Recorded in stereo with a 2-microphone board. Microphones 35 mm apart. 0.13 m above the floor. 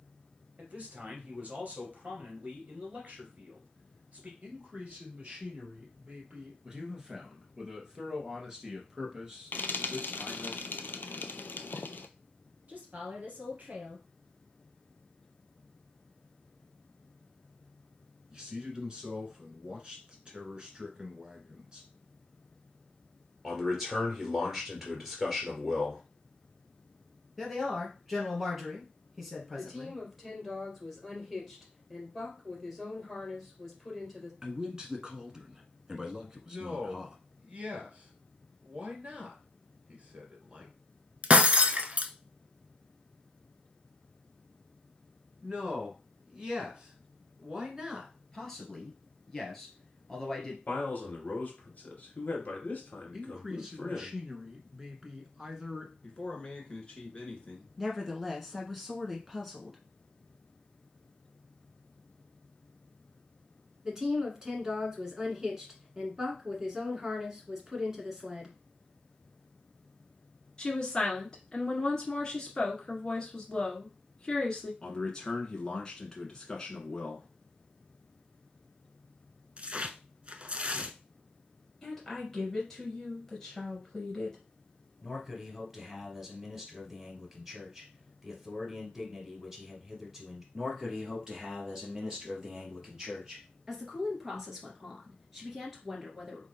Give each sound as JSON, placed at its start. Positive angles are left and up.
{"t": 0.6, "sound": "a man speaking", "side_deg": -40, "distance_m": 2.5}
{"t": 4.4, "sound": "a man speaking", "side_deg": -35, "distance_m": 2.5}
{"t": 6.6, "sound": "a man speaking", "side_deg": -20, "distance_m": 1.6}
{"t": 9.5, "sound": "frying", "side_deg": 70, "distance_m": 0.6}
{"t": 12.7, "sound": "a woman speaking", "side_deg": -45, "distance_m": 1.9}
{"t": 18.3, "sound": "a man speaking", "side_deg": -25, "distance_m": 1.6}
{"t": 23.4, "sound": "a man speaking", "side_deg": -10, "distance_m": 2.5}
{"t": 27.4, "sound": "a man speaking", "side_deg": 0, "distance_m": 3.0}
{"t": 29.6, "sound": "a woman speaking", "side_deg": -5, "distance_m": 2.5}
{"t": 34.4, "sound": "a man speaking", "side_deg": -20, "distance_m": 1.0}
{"t": 36.5, "sound": "a man speaking", "side_deg": -35, "distance_m": 1.4}
{"t": 41.2, "sound": "breaking glass", "side_deg": -35, "distance_m": 0.7}
{"t": 45.4, "sound": "a man speaking", "side_deg": -20, "distance_m": 1.7}
{"t": 48.3, "sound": "a man speaking", "side_deg": 10, "distance_m": 2.0}
{"t": 50.7, "sound": "a man speaking", "side_deg": 45, "distance_m": 1.9}
{"t": 53.1, "sound": "a man speaking", "side_deg": -15, "distance_m": 1.2}
{"t": 56.0, "sound": "a man speaking", "side_deg": 30, "distance_m": 1.8}
{"t": 57.8, "sound": "a woman speaking", "side_deg": 0, "distance_m": 1.3}
{"t": 63.9, "sound": "a woman speaking", "side_deg": -15, "distance_m": 1.3}
{"t": 70.6, "sound": "a woman speaking", "side_deg": 20, "distance_m": 1.3}
{"t": 74.8, "sound": "a man speaking", "side_deg": 20, "distance_m": 1.1}
{"t": 79.6, "sound": "tearing paper", "side_deg": -35, "distance_m": 0.5}
{"t": 81.8, "sound": "a woman speaking", "side_deg": 5, "distance_m": 2.5}
{"t": 85.0, "sound": "a man speaking", "side_deg": -5, "distance_m": 1.7}
{"t": 90.5, "sound": "a man speaking", "side_deg": -20, "distance_m": 2.5}
{"t": 93.7, "sound": "a woman speaking", "side_deg": -10, "distance_m": 2.0}